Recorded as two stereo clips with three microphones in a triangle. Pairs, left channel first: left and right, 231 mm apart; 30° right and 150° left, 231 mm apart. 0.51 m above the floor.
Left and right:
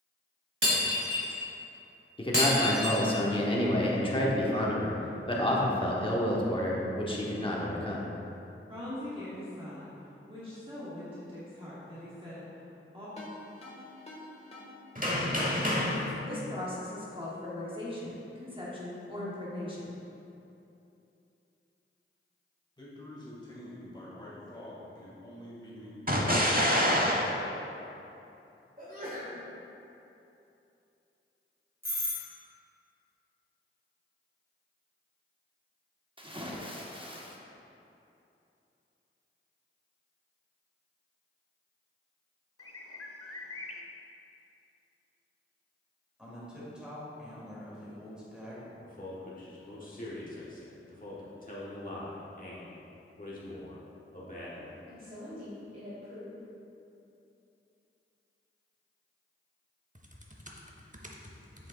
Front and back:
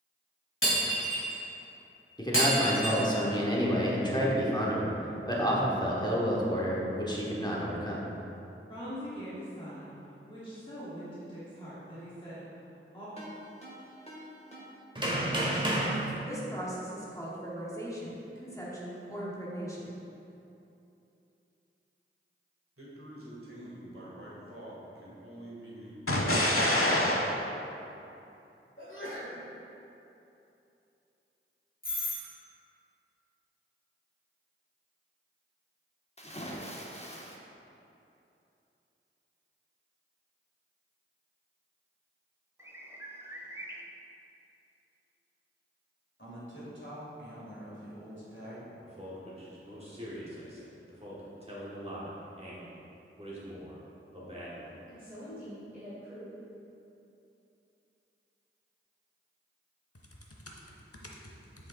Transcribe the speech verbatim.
You can imagine I felt with Sonia anyway and tried to be fond of her, but often felt ill will toward her, which she could not overcome. Phronsie gave a sigh, which so went to Dick's heart that he said, "All This process is called fertilization, conception, or impregnation. Victories attained by right thought can only be maintained. On the tip-top antler of the old stag, The fault which is most serious, I say, the fault of telling a lie, and, what is more, a bad lie. And so indeed it had proved.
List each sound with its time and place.
0.6 s breaking glass: 60° right, 2.0 m
2.2 s a man speaking: 30° left, 1.0 m
8.7 s a woman speaking: 60° right, 1.3 m
13.2 s a ringtone: 30° left, 1.2 m
14.9 s hammering: 140° right, 1.1 m
16.3 s a woman speaking: 85° right, 1.2 m
22.8 s a man speaking: 160° left, 2.0 m
26.1 s an explosion: 40° right, 0.7 m
28.8 s a sneeze: 45° right, 1.9 m
31.8 s a doorbell: 15° right, 1.9 m
36.2 s a splash: 50° right, 0.7 m
42.6 s a bird: 75° left, 0.6 m
46.2 s a man speaking: 5° right, 2 m
48.8 s a man speaking: 105° left, 1.1 m
54.9 s a woman speaking: 130° right, 1.7 m
60.0 s typing on a keyboard: 30° right, 0.7 m